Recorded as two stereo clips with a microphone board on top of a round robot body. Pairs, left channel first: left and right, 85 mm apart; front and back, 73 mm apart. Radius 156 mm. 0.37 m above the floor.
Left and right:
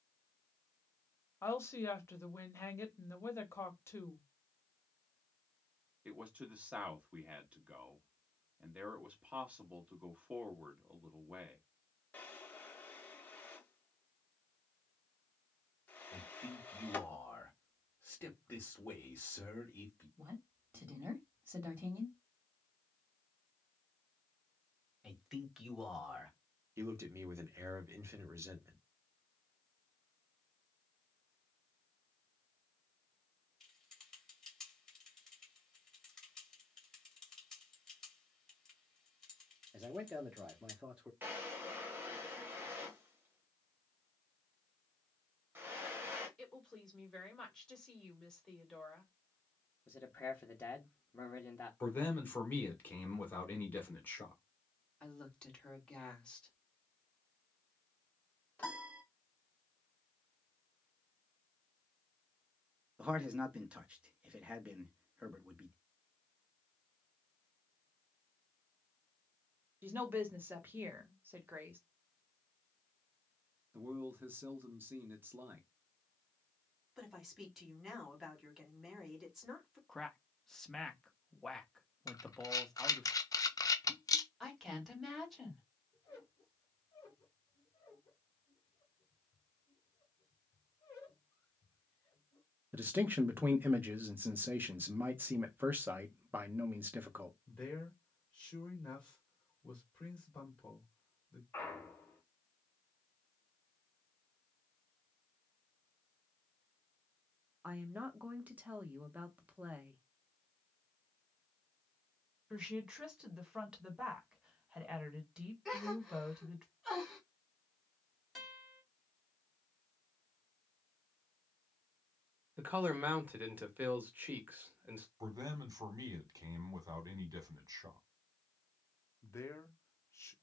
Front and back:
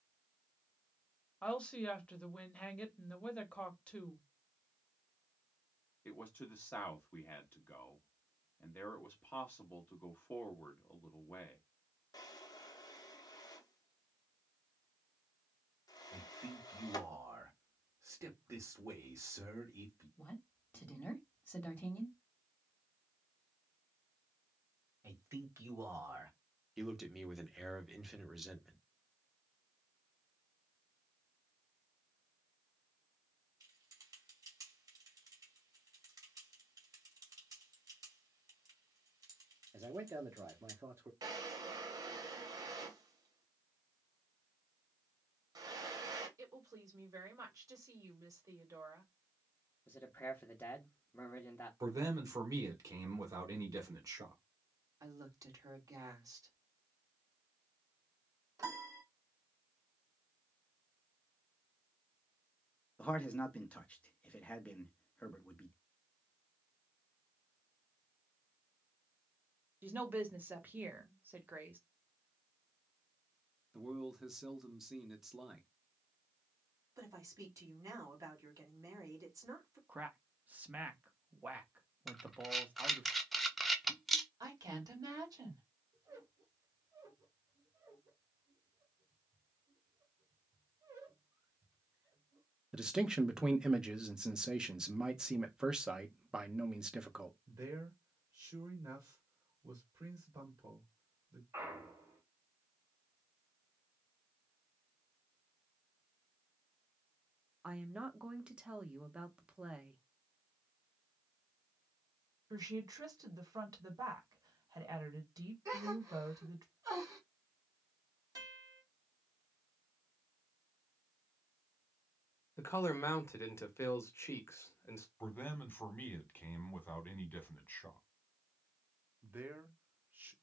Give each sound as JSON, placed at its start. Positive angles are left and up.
{"t": 1.4, "sound": "a woman speaking", "azimuth_deg": 60, "distance_m": 1.2}
{"t": 6.0, "sound": "a man speaking", "azimuth_deg": -30, "distance_m": 1.0}
{"t": 12.1, "sound": "a drawer", "azimuth_deg": 20, "distance_m": 0.8}
{"t": 16.1, "sound": "a man speaking", "azimuth_deg": 150, "distance_m": 1.9}
{"t": 20.2, "sound": "a woman speaking", "azimuth_deg": -45, "distance_m": 1.5}
{"t": 25.0, "sound": "a man speaking", "azimuth_deg": -170, "distance_m": 1.8}
{"t": 26.8, "sound": "a man speaking", "azimuth_deg": -95, "distance_m": 1.1}
{"t": 33.6, "sound": "typing on a keyboard", "azimuth_deg": 175, "distance_m": 2.5}
{"t": 39.7, "sound": "a man speaking", "azimuth_deg": -160, "distance_m": 1.1}
{"t": 41.2, "sound": "a drawer", "azimuth_deg": -155, "distance_m": 1.1}
{"t": 46.4, "sound": "a woman speaking", "azimuth_deg": 170, "distance_m": 2.0}
{"t": 49.9, "sound": "a man speaking", "azimuth_deg": 40, "distance_m": 0.9}
{"t": 51.8, "sound": "a man speaking", "azimuth_deg": 155, "distance_m": 1.9}
{"t": 55.0, "sound": "a woman speaking", "azimuth_deg": 165, "distance_m": 1.8}
{"t": 58.6, "sound": "a piano", "azimuth_deg": 160, "distance_m": 2.0}
{"t": 63.0, "sound": "a man speaking", "azimuth_deg": -35, "distance_m": 1.0}
{"t": 69.8, "sound": "a woman speaking", "azimuth_deg": -140, "distance_m": 1.3}
{"t": 73.7, "sound": "a man speaking", "azimuth_deg": -100, "distance_m": 1.0}
{"t": 77.0, "sound": "a woman speaking", "azimuth_deg": -175, "distance_m": 2.0}
{"t": 79.9, "sound": "a man speaking", "azimuth_deg": 170, "distance_m": 1.1}
{"t": 82.1, "sound": "breathing", "azimuth_deg": 90, "distance_m": 0.8}
{"t": 84.4, "sound": "a woman speaking", "azimuth_deg": 180, "distance_m": 2.0}
{"t": 85.9, "sound": "a squeak", "azimuth_deg": 145, "distance_m": 1.9}
{"t": 92.7, "sound": "a man speaking", "azimuth_deg": -115, "distance_m": 0.8}
{"t": 97.5, "sound": "a man speaking", "azimuth_deg": 165, "distance_m": 2.0}
{"t": 101.5, "sound": "a clunk", "azimuth_deg": 150, "distance_m": 2.5}
{"t": 107.6, "sound": "a woman speaking", "azimuth_deg": -125, "distance_m": 0.9}
{"t": 112.5, "sound": "a woman speaking", "azimuth_deg": -170, "distance_m": 1.7}
{"t": 115.7, "sound": "a gasp", "azimuth_deg": -175, "distance_m": 2.5}
{"t": 118.3, "sound": "a guitar", "azimuth_deg": 180, "distance_m": 2.0}
{"t": 122.6, "sound": "a man speaking", "azimuth_deg": -30, "distance_m": 1.1}
{"t": 125.2, "sound": "a man speaking", "azimuth_deg": -60, "distance_m": 1.4}
{"t": 129.2, "sound": "a man speaking", "azimuth_deg": 130, "distance_m": 1.0}